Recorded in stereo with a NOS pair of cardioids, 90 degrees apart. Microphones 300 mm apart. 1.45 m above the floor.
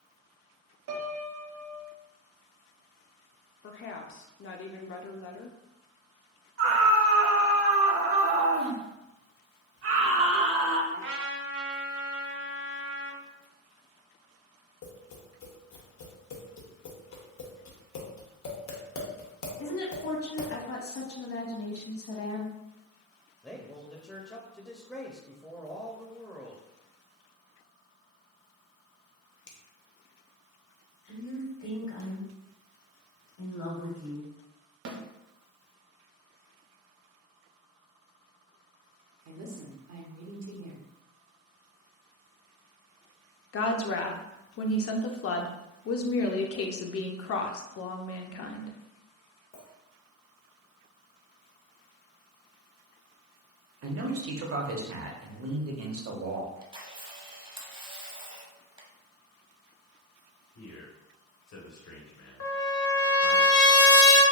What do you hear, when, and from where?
0.9 s a piano: 70° right, 0.7 m
3.6 s a woman speaking: 45° left, 0.5 m
6.6 s a scream: 50° right, 0.8 m
10.9 s a trumpet: 45° right, 0.5 m
14.8 s tapping: 70° left, 0.9 m
19.6 s a woman speaking: 50° left, 1.0 m
23.4 s a man speaking: 5° left, 0.6 m
29.5 s a finger snap: 40° left, 0.8 m
31.1 s a woman speaking: 70° left, 1.3 m
34.9 s a snare drum: 45° right, 0.6 m
39.2 s a woman speaking: 65° right, 0.8 m
43.5 s a woman speaking: 50° left, 0.6 m
49.5 s a clink: 70° left, 1.0 m
53.8 s a man speaking: 50° right, 0.8 m
56.6 s a camera shutter: 15° right, 0.7 m
60.5 s a man speaking: 60° left, 1.4 m
62.4 s a trumpet: 55° left, 0.7 m